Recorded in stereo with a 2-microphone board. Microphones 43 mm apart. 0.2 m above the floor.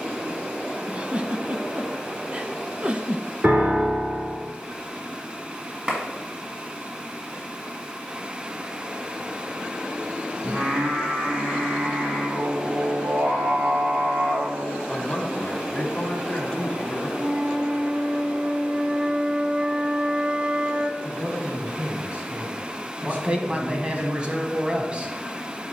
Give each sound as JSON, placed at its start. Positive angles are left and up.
{"t": 0.9, "sound": "a giggle", "side_deg": -30, "distance_m": 0.5}
{"t": 3.4, "sound": "a piano", "side_deg": -45, "distance_m": 1.7}
{"t": 5.9, "sound": "a clap", "side_deg": -30, "distance_m": 1.7}
{"t": 10.4, "sound": "singing", "side_deg": -75, "distance_m": 2.0}
{"t": 14.9, "sound": "a man speaking", "side_deg": 20, "distance_m": 1.2}
{"t": 17.2, "sound": "a flute", "side_deg": -25, "distance_m": 0.5}
{"t": 21.0, "sound": "a man speaking", "side_deg": -40, "distance_m": 2.0}
{"t": 23.0, "sound": "a man speaking", "side_deg": -25, "distance_m": 1.1}